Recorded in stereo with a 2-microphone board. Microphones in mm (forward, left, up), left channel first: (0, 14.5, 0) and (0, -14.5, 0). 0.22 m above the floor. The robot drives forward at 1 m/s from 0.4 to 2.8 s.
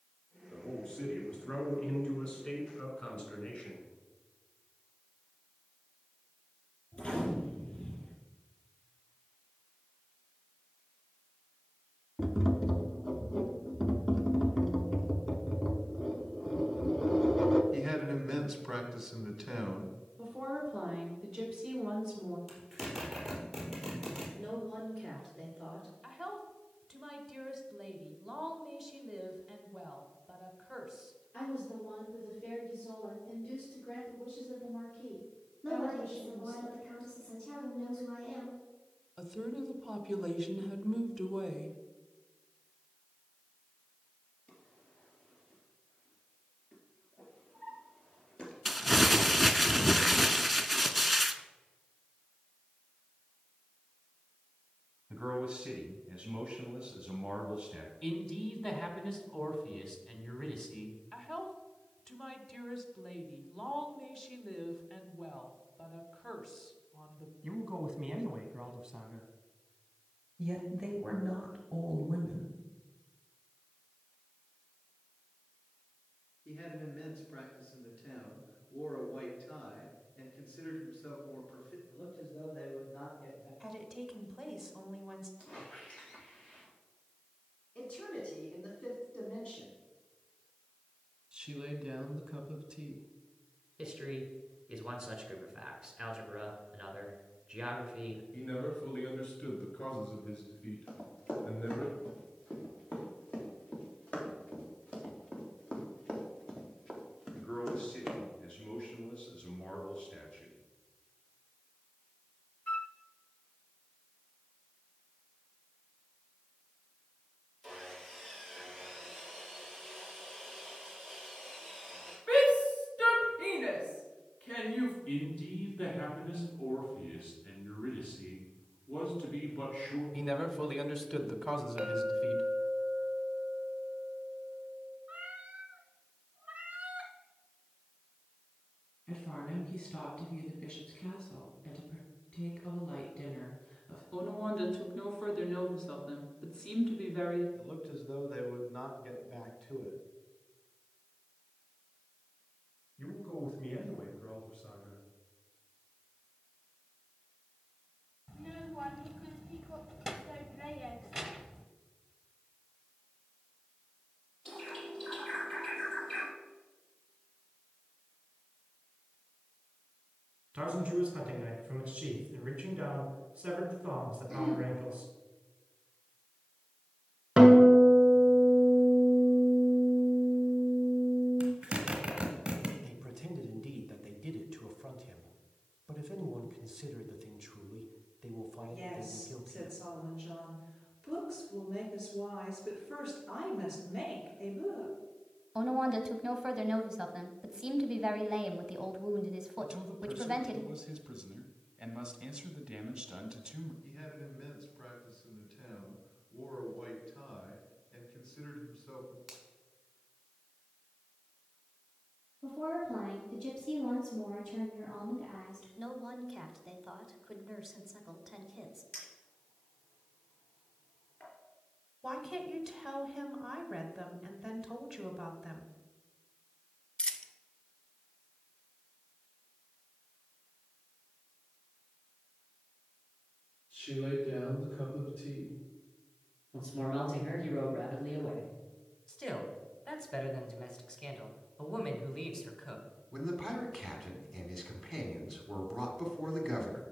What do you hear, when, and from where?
0.5 s a man speaking: 35° left (ahead or behind), 4 m; by 3.9 s 55° left (ahead or behind), 2.5 m
6.9 s a gunshot: 50° left (ahead or behind), 3 m
12.2 s tapping: 5° left (ahead or behind), 0.8 m
17.7 s a man speaking: 5° right (ahead or behind), 1.4 m
20.2 s a woman speaking: 10° right (ahead or behind), 2.0 m
22.5 s a zipper: centre (ahead or behind), 3.5 m
24.4 s a woman speaking: 15° left (ahead or behind), 4 m
26.0 s a woman speaking: centre (ahead or behind), 1.1 m
31.3 s a woman speaking: 75° left (ahead or behind), 4 m
35.6 s a woman speaking: 15° left (ahead or behind), 2.5 m
39.2 s a woman speaking: 5° left (ahead or behind), 1.0 m
44.5 s a drawer: 35° left (ahead or behind), 2 m
48.6 s crumpling: centre (ahead or behind), 0.5 m
55.1 s a man speaking: 25° right (ahead or behind), 1.5 m
58.0 s a man speaking: 25° left (ahead or behind), 1.5 m
61.1 s a woman speaking: 15° left (ahead or behind), 1.1 m
67.4 s a man speaking: 20° right (ahead or behind), 1.1 m
70.4 s a woman speaking: 5° right (ahead or behind), 1.4 m
76.5 s a man speaking: 60° left (ahead or behind), 3.5 m
81.9 s a man speaking: 65° left (ahead or behind), 4 m
83.6 s a woman speaking: 5° left (ahead or behind), 1.4 m
85.4 s a squeak: 45° left (ahead or behind), 4 m
87.8 s a woman speaking: 45° left (ahead or behind), 2 m
91.3 s a woman speaking: 30° right (ahead or behind), 1.4 m
93.8 s a man speaking: 20° right (ahead or behind), 2 m
98.3 s a man speaking: 60° left (ahead or behind), 3.5 m
100.9 s running footsteps: 70° left (ahead or behind), 5 m; by 108.2 s centre (ahead or behind), 2.5 m
107.4 s a man speaking: 35° left (ahead or behind), 3 m
112.7 s a flute: 70° left (ahead or behind), 0.6 m
117.6 s sawing: 10° left (ahead or behind), 4 m
122.3 s a shout: 55° left (ahead or behind), 3 m
125.1 s a man speaking: 55° left (ahead or behind), 3.5 m
130.1 s a man speaking: 15° left (ahead or behind), 1.0 m
131.8 s a clink: 40° right (ahead or behind), 1.3 m
135.1 s a cat meowing: 55° right (ahead or behind), 1.1 m
139.1 s a woman speaking: 50° left (ahead or behind), 3 m
144.1 s a woman speaking: 25° left (ahead or behind), 2 m
147.6 s a man speaking: 20° left (ahead or behind), 1.5 m
153.0 s a man speaking: 60° left (ahead or behind), 2.5 m
158.3 s a child speaking: 5° left (ahead or behind), 0.6 m
164.4 s a bird: 15° left (ahead or behind), 5 m
170.5 s a man speaking: 35° right (ahead or behind), 3 m
174.3 s throat clearing: 5° right (ahead or behind), 1.9 m
177.4 s a guitar: 30° right (ahead or behind), 2.0 m
181.4 s a zipper: 35° right (ahead or behind), 1.4 m
182.8 s a man speaking: 5° right (ahead or behind), 1.1 m
188.7 s a woman speaking: 10° left (ahead or behind), 4 m
195.6 s a woman speaking: 25° right (ahead or behind), 1.0 m
199.6 s a man speaking: 25° right (ahead or behind), 1.1 m
203.8 s a man speaking: 30° left (ahead or behind), 1.9 m
209.3 s a finger snap: 10° right (ahead or behind), 1.8 m
212.4 s a woman speaking: 15° left (ahead or behind), 4.5 m
215.8 s a woman speaking: centre (ahead or behind), 1.2 m
218.9 s a clink: 70° left (ahead or behind), 3 m
222.0 s a woman speaking: 5° right (ahead or behind), 1.2 m
227.0 s a dropped coin: 40° left (ahead or behind), 0.7 m
233.7 s a woman speaking: 50° left (ahead or behind), 5 m
236.5 s a man speaking: 30° left (ahead or behind), 3.5 m
239.1 s a man speaking: 25° left (ahead or behind), 1.2 m
243.1 s a man speaking: 10° left (ahead or behind), 1.9 m